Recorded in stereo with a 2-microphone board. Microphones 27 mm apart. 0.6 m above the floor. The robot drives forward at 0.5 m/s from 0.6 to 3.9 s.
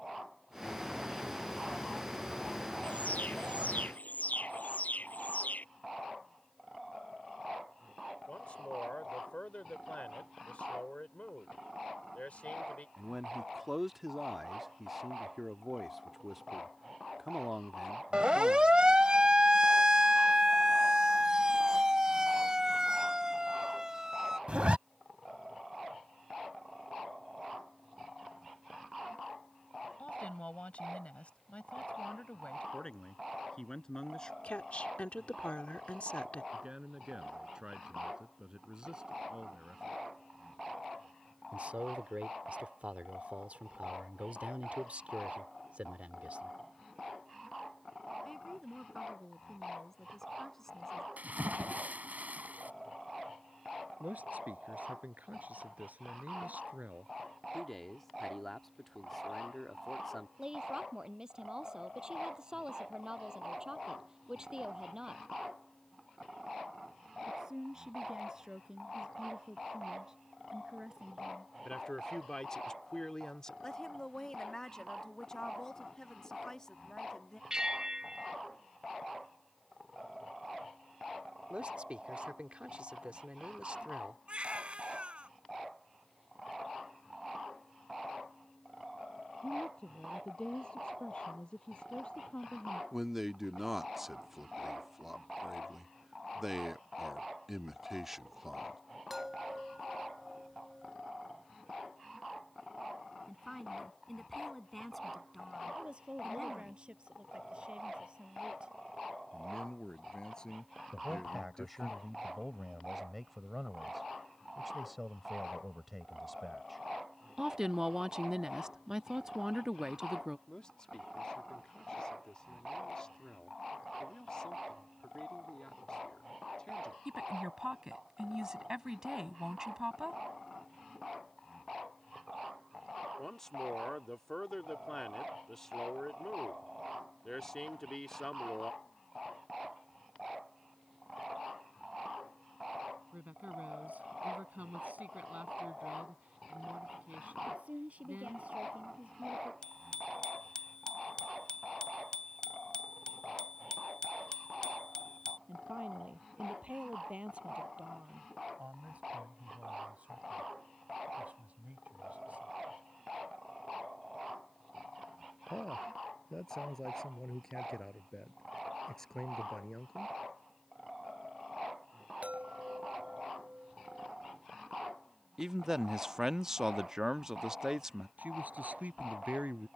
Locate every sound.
2.8 s an alarm: 80° left
8.3 s a man speaking: 55° left (ahead or behind)
13.0 s a man speaking: 5° right (ahead or behind)
18.1 s a siren: 40° right (ahead or behind); by 24.4 s 25° right (ahead or behind)
24.5 s a zipper: 45° right (ahead or behind)
30.0 s a woman speaking: 55° left (ahead or behind)
32.7 s a man speaking: 30° left (ahead or behind)
34.4 s a woman speaking: 55° left (ahead or behind)
36.5 s a man speaking: 35° right (ahead or behind)
41.5 s a man speaking: 60° right (ahead or behind)
48.2 s a woman speaking: 15° left (ahead or behind)
51.2 s a splash: 80° right
54.0 s a man speaking: 80° right
57.5 s a man speaking: 10° left (ahead or behind)
60.4 s a woman speaking: 30° right (ahead or behind)
67.3 s a woman speaking: 20° right (ahead or behind)
71.7 s a man speaking: 20° left (ahead or behind)
73.6 s a woman speaking: 20° left (ahead or behind)
77.5 s a bell: 25° right (ahead or behind)
81.5 s a man speaking: 45° right (ahead or behind)
84.3 s a baby crying: 45° right (ahead or behind)
89.4 s a woman speaking: 40° left (ahead or behind)
92.9 s a man speaking: 10° right (ahead or behind)
99.1 s a chime: 5° right (ahead or behind)
103.3 s a woman speaking: 5° left (ahead or behind)
105.8 s a woman speaking: 40° right (ahead or behind)
109.3 s a man speaking: 25° left (ahead or behind)
110.9 s a man speaking: centre (ahead or behind)
117.4 s a woman speaking: 25° right (ahead or behind)
120.5 s a man speaking: 30° left (ahead or behind)
127.0 s a woman speaking: 25° right (ahead or behind)
133.2 s a man speaking: 20° left (ahead or behind)
143.1 s a woman speaking: 85° right
147.5 s a woman speaking: 65° right (ahead or behind)
149.6 s a bicycle bell: 30° left (ahead or behind)
155.5 s a woman speaking: 55° right (ahead or behind)
158.6 s a man speaking: 65° right (ahead or behind)
165.5 s a man speaking: 15° left (ahead or behind)
172.2 s a chime: 65° right (ahead or behind)
175.4 s a man speaking: 25° right (ahead or behind)
178.2 s a man speaking: 80° right